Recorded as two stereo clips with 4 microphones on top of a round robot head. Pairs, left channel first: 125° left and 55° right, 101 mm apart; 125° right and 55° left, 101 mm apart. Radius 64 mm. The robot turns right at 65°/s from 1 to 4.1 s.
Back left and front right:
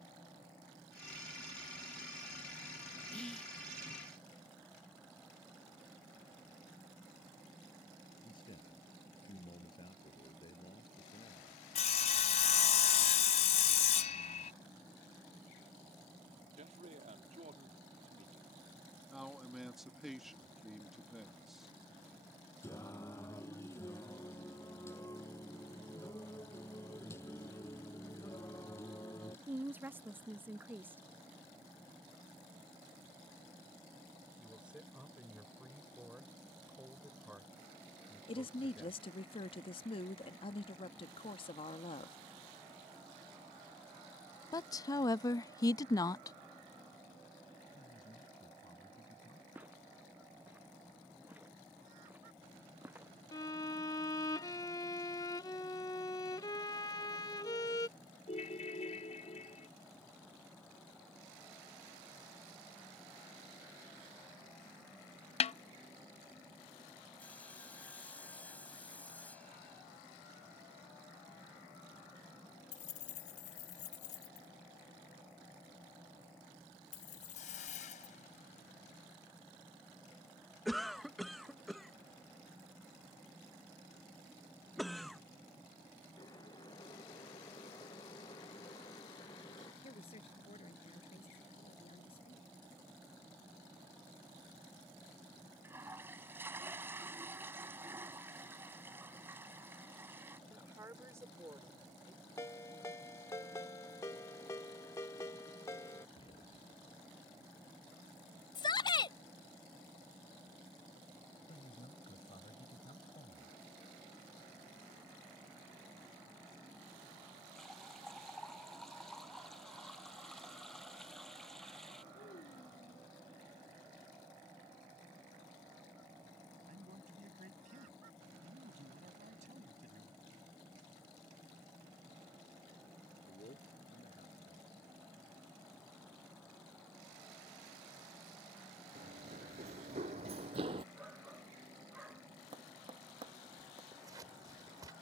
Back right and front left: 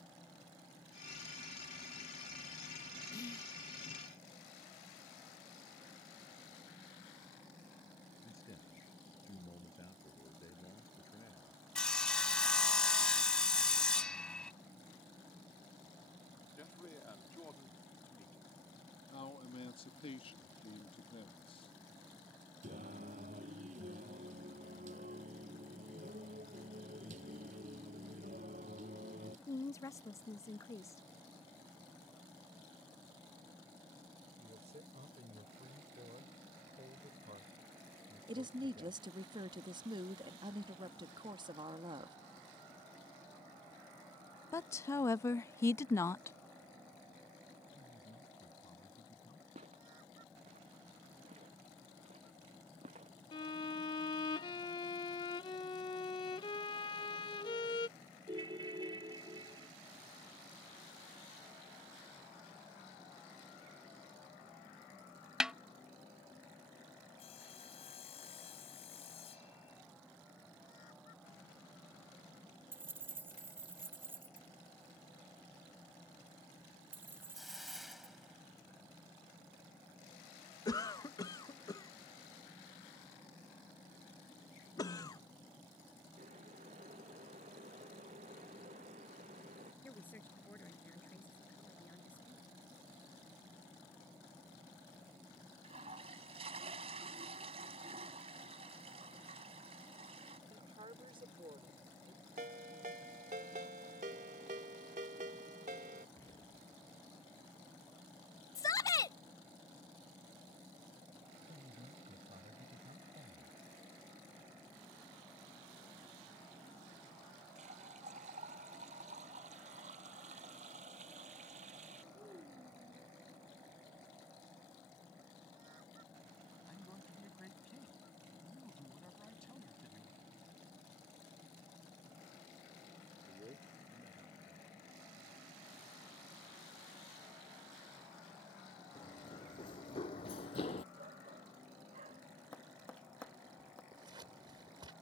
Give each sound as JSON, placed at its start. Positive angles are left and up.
{"t": 3.1, "sound": "whispering", "azimuth_deg": -165}
{"t": 8.2, "sound": "a man speaking", "azimuth_deg": 175}
{"t": 11.8, "sound": "sawing", "azimuth_deg": 150}
{"t": 16.6, "sound": "a man speaking", "azimuth_deg": -55}
{"t": 19.1, "sound": "a man speaking", "azimuth_deg": -140}
{"t": 22.6, "sound": "singing", "azimuth_deg": 60}
{"t": 29.5, "sound": "a woman speaking", "azimuth_deg": -105}
{"t": 34.4, "sound": "a man speaking", "azimuth_deg": 25}
{"t": 38.3, "sound": "a woman speaking", "azimuth_deg": 95}
{"t": 44.5, "sound": "a woman speaking", "azimuth_deg": 175}
{"t": 47.7, "sound": "a man speaking", "azimuth_deg": 180}
{"t": 49.5, "sound": "footsteps", "azimuth_deg": 20}
{"t": 53.3, "sound": "a violin", "azimuth_deg": -175}
{"t": 58.3, "sound": "a ringtone", "azimuth_deg": 100}
{"t": 65.4, "sound": "a snare drum", "azimuth_deg": 135}
{"t": 67.2, "sound": "sawing", "azimuth_deg": -155}
{"t": 72.7, "sound": "keys jangling", "azimuth_deg": 125}
{"t": 77.3, "sound": "a hiss", "azimuth_deg": 140}
{"t": 80.7, "sound": "a cough", "azimuth_deg": -145}
{"t": 86.2, "sound": "boiling", "azimuth_deg": 70}
{"t": 89.8, "sound": "a woman speaking", "azimuth_deg": 160}
{"t": 95.6, "sound": "a toilet flushing", "azimuth_deg": 20}
{"t": 100.5, "sound": "a woman speaking", "azimuth_deg": 15}
{"t": 102.4, "sound": "a ringtone", "azimuth_deg": 60}
{"t": 106.2, "sound": "an explosion", "azimuth_deg": 165}
{"t": 108.5, "sound": "a shout", "azimuth_deg": 175}
{"t": 111.5, "sound": "a man speaking", "azimuth_deg": 85}
{"t": 117.5, "sound": "a running tap", "azimuth_deg": 40}
{"t": 122.1, "sound": "a child speaking", "azimuth_deg": 125}
{"t": 126.7, "sound": "a man speaking", "azimuth_deg": -45}
{"t": 133.3, "sound": "a man speaking", "azimuth_deg": 105}
{"t": 138.9, "sound": "running footsteps", "azimuth_deg": -75}
{"t": 140.9, "sound": "a shout", "azimuth_deg": 25}
{"t": 142.5, "sound": "tapping", "azimuth_deg": -50}
{"t": 143.9, "sound": "scissors", "azimuth_deg": 5}